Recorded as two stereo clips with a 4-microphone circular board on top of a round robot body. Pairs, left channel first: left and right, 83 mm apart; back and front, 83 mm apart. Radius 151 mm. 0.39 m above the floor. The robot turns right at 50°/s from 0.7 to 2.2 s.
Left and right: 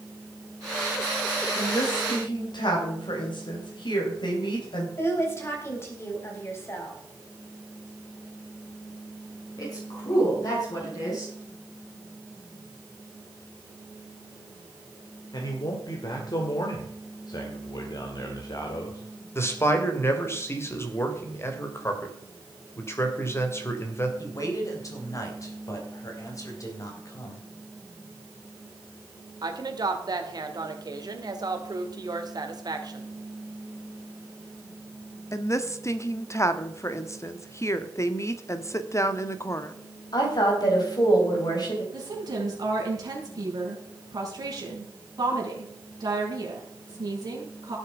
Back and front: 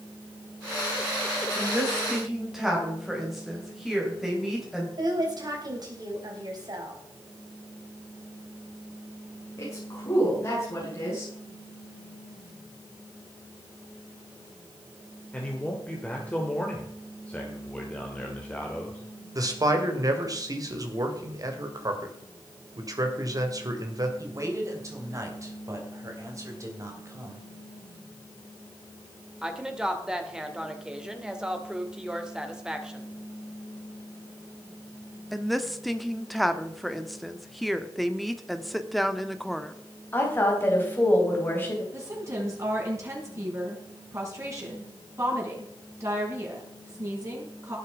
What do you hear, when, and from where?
1.6 s a woman speaking: 55° left, 3.5 m; by 4.9 s 90° left, 3.5 m
5.0 s a woman speaking: 35° left, 4 m
9.6 s a woman speaking: 125° left, 6.5 m
15.3 s a man speaking: 110° left, 2.5 m
19.4 s a man speaking: 35° left, 2.5 m
24.2 s a man speaking: 45° left, 3.5 m
29.4 s a woman speaking: 80° right, 2.5 m
35.3 s a woman speaking: 90° left, 1.4 m
40.1 s a woman speaking: 115° left, 4 m
41.9 s a woman speaking: 50° right, 5.5 m